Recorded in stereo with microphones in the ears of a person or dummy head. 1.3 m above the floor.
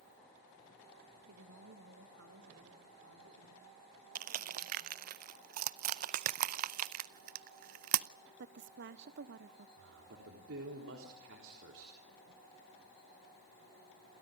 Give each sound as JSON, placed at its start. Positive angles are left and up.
{"t": 1.3, "sound": "a woman speaking", "side_deg": -75, "distance_m": 2.5}
{"t": 4.2, "sound": "crushing", "side_deg": -45, "distance_m": 0.5}
{"t": 8.4, "sound": "a woman speaking", "side_deg": -55, "distance_m": 0.6}
{"t": 9.8, "sound": "a man speaking", "side_deg": -70, "distance_m": 4.0}